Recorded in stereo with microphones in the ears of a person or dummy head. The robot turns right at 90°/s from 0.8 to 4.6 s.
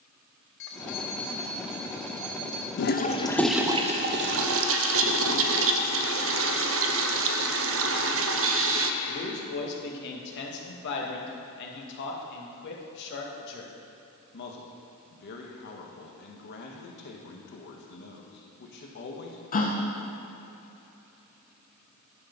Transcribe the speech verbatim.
Lou's voice became tense and vibrant, and he talked in quick, sharp jerk. Muzzle, very powerful and gradually tapering towards the nose, which should always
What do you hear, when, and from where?
0.6 s keys jangling: 110° left, 0.8 m; by 2.7 s 80° right, 0.8 m
2.8 s a toilet flushing: 120° left, 0.5 m; by 8.9 s 75° right, 0.5 m
9.1 s a man speaking: 65° left (ahead or behind), 1.7 m
14.3 s a man speaking: 55° left (ahead or behind), 1.4 m
19.5 s a gasp: 40° left (ahead or behind), 0.8 m